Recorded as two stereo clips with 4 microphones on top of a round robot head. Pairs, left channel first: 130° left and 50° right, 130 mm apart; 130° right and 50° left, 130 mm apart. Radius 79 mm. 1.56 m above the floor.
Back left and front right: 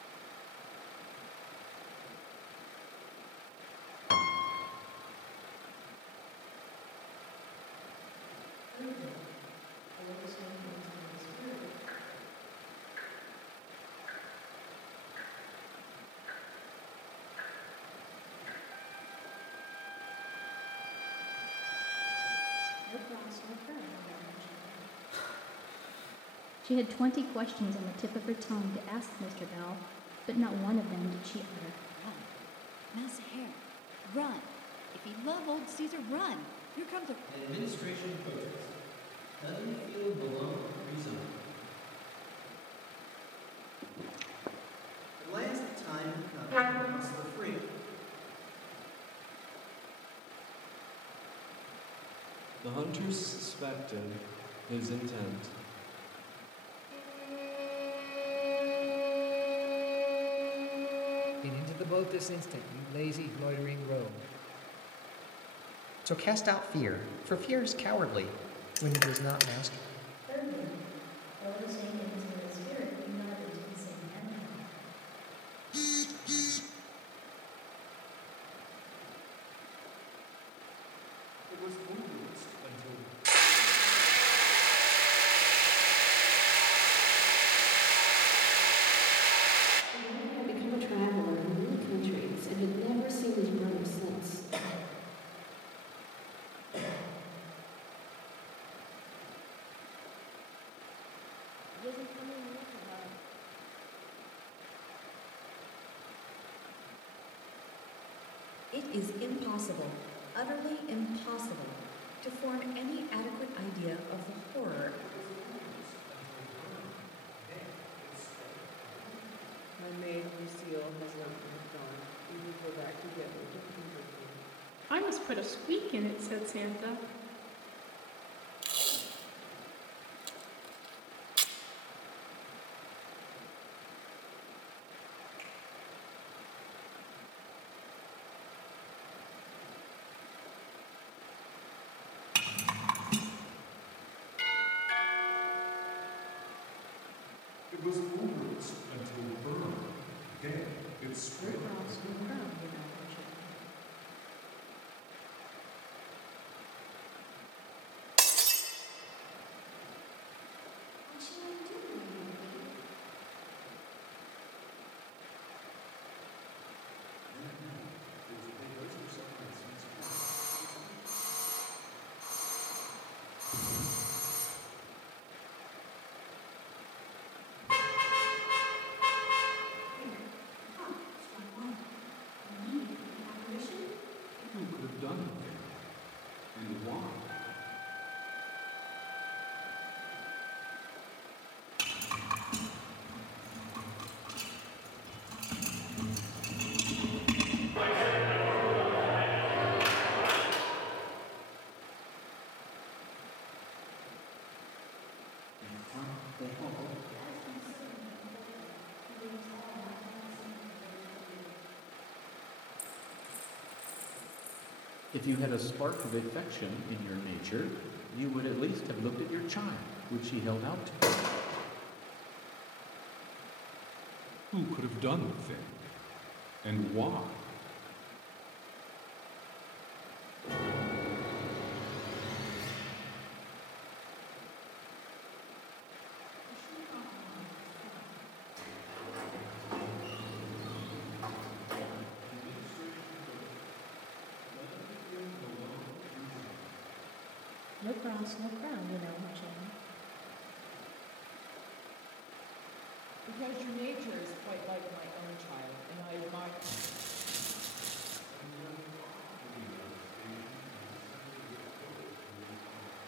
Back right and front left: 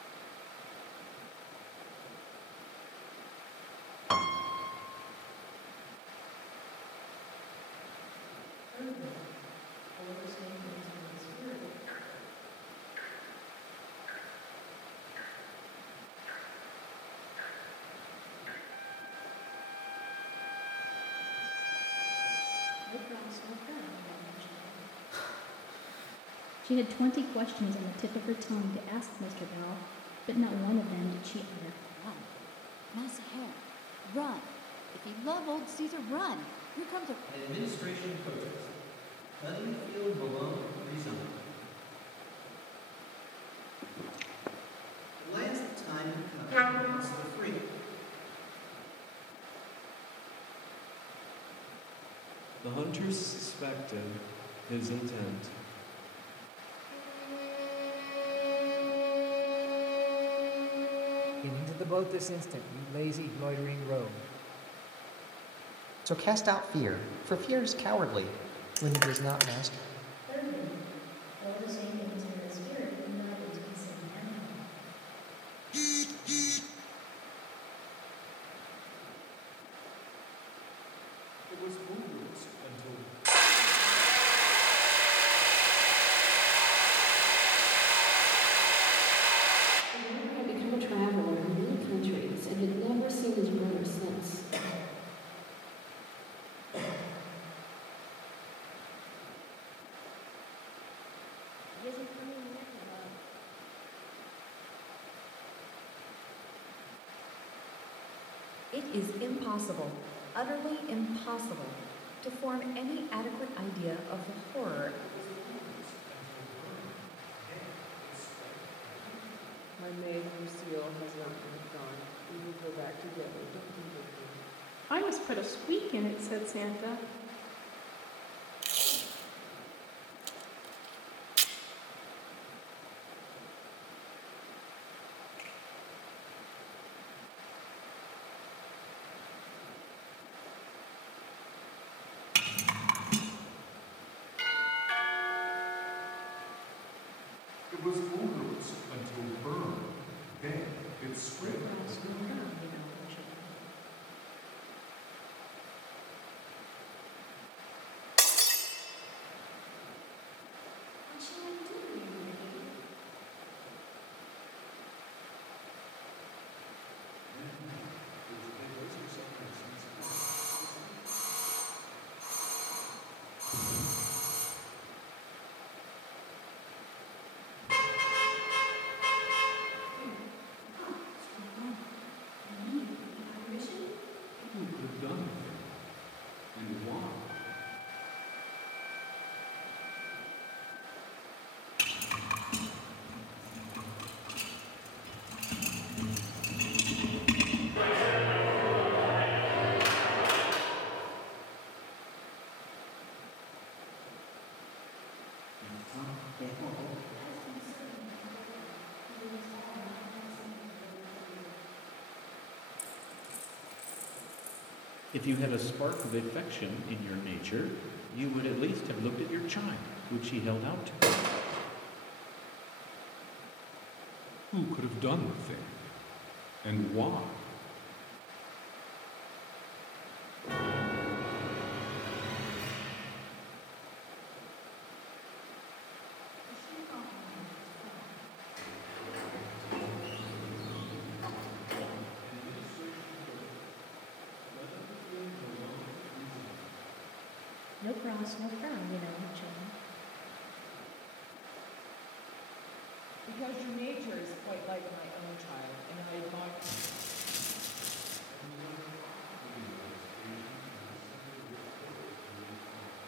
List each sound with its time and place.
4.1 s a piano: 140° left, 1.2 m
8.7 s a woman speaking: 160° left, 5 m
11.9 s ticking: 155° right, 4 m
18.7 s a trumpet: 125° right, 1.9 m
22.9 s a woman speaking: 165° right, 3 m
25.1 s breathing: 170° left, 1.4 m
26.6 s a woman speaking: 145° right, 0.5 m
32.0 s a woman speaking: 165° left, 0.6 m
37.2 s a man speaking: 160° left, 7 m
43.8 s a pop: 55° right, 0.6 m
45.2 s a man speaking: 115° right, 4.5 m
46.5 s a trumpet: 125° right, 2.5 m
52.6 s a man speaking: 95° right, 1.6 m
56.9 s a violin: 150° right, 0.9 m
61.4 s a man speaking: 120° left, 0.7 m
66.1 s a man speaking: 110° left, 0.7 m
68.8 s crushing: 120° left, 0.8 m
70.3 s a woman speaking: 155° right, 7 m
75.7 s a phone buzzing: 170° right, 0.6 m
81.5 s a man speaking: 80° right, 1.7 m
83.2 s a scream: 25° right, 0.9 m
89.9 s a woman speaking: straight behind, 4 m
94.5 s a cough: 145° right, 3.5 m
96.7 s a cough: 175° right, 5 m
101.8 s a woman speaking: 105° right, 1.0 m
108.7 s a woman speaking: 150° left, 1.6 m
115.0 s a man speaking: 150° right, 7.5 m
119.8 s a woman speaking: 170° left, 1.7 m
124.9 s a woman speaking: 60° right, 1.2 m
128.6 s tape being pulled: 10° left, 0.6 m
135.4 s a finger snap: 115° right, 5 m
142.3 s a rattle: 10° left, 0.9 m
144.4 s a doorbell: 150° left, 7.5 m
147.7 s a man speaking: 155° left, 5 m
151.4 s a woman speaking: 155° right, 2.5 m
158.2 s breaking glass: 70° right, 1.5 m
161.1 s a woman speaking: 175° right, 6 m
167.3 s a man speaking: 160° right, 4 m
170.0 s a doorbell: 170° right, 4.5 m
173.5 s a thud: 175° right, 4 m
177.6 s a car horn: 150° right, 7 m
179.9 s a woman speaking: 115° right, 6 m
184.5 s a man speaking: 155° right, 2.5 m
187.3 s a flute: 145° right, 2 m
191.8 s a rattle: 105° right, 2 m
197.8 s a clap: 130° right, 7 m
200.5 s tapping: 165° left, 4.5 m
205.6 s a man speaking: 155° right, 3.5 m
207.1 s a woman speaking: 145° right, 4.5 m
212.8 s a dropped coin: 155° right, 2.0 m
215.1 s a man speaking: 165° right, 1.1 m
221.0 s a gunshot: 80° left, 0.6 m
224.5 s a man speaking: 90° right, 0.9 m
230.4 s a chime: 160° left, 1.2 m
236.5 s a woman speaking: 165° left, 5 m
238.6 s a sliding door: 110° right, 2 m
242.2 s a man speaking: 160° right, 4 m
247.8 s a woman speaking: 95° right, 1.1 m
253.3 s a woman speaking: 90° right, 1.1 m
256.6 s crumpling: 95° right, 1.1 m
258.3 s a man speaking: 160° right, 6 m